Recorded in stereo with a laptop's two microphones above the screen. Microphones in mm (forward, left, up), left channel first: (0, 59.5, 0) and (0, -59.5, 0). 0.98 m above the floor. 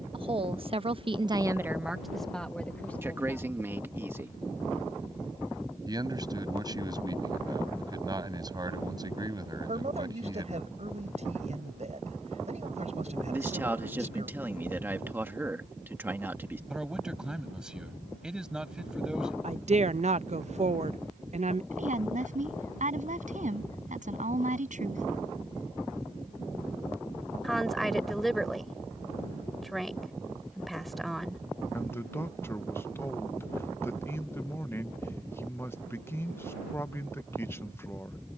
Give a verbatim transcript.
A hole several feet in diameter marked the spot where the crucible Check grazing made easy. He understood what she was weeping about, and could not in his heart at once agree with her. Her mother used to have early tea in bed. Many owners must have had This child has just been telling me that I have taught her to try not to be... But our winter climate, monsieur, it is not fit for those... I dare not go forward, and I'm... If he hadn't left me, I'd have left him. That's an almighty truth. Hans eyed it deliberately, drank, and passed on. And the doctor was told that in the morning he must begin scrubbing the kitchen floor.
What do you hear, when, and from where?
0.1 s a woman speaking: 45° right (ahead or behind); by 3.6 s 15° left (ahead or behind)
3.0 s a man speaking: 20° right (ahead or behind)
5.9 s a man speaking: 30° right (ahead or behind)
9.7 s a man speaking: 65° right (ahead or behind)
13.3 s a man speaking: 15° right (ahead or behind)
16.7 s a man speaking: 5° right (ahead or behind)
19.4 s a woman speaking: 65° right (ahead or behind)
21.7 s a woman speaking: 90° right
27.4 s a woman speaking: centre (ahead or behind)
31.7 s a man speaking: 20° left (ahead or behind)